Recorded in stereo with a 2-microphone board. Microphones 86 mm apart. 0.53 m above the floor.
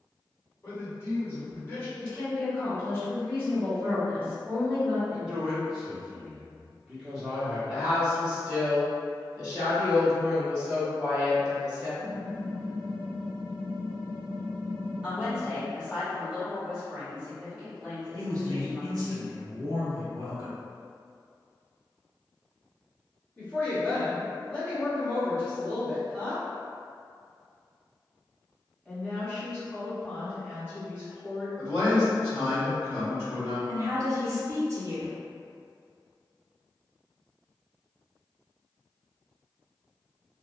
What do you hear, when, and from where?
0.6 s a man speaking: 35° left (ahead or behind), 1.8 m
2.0 s a woman speaking: 25° left (ahead or behind), 1.2 m
5.1 s a man speaking: 10° right (ahead or behind), 1.2 m
7.7 s a woman speaking: 50° left (ahead or behind), 2.0 m
12.0 s typing on a keyboard: 35° left (ahead or behind), 1.8 m
15.0 s a woman speaking: 15° right (ahead or behind), 1.3 m
18.1 s a man speaking: 50° right (ahead or behind), 1.2 m
23.4 s a woman speaking: 15° left (ahead or behind), 1.5 m
28.9 s a woman speaking: 10° left (ahead or behind), 0.9 m
31.6 s a man speaking: 10° left (ahead or behind), 1.9 m
33.7 s a woman speaking: 40° right (ahead or behind), 0.9 m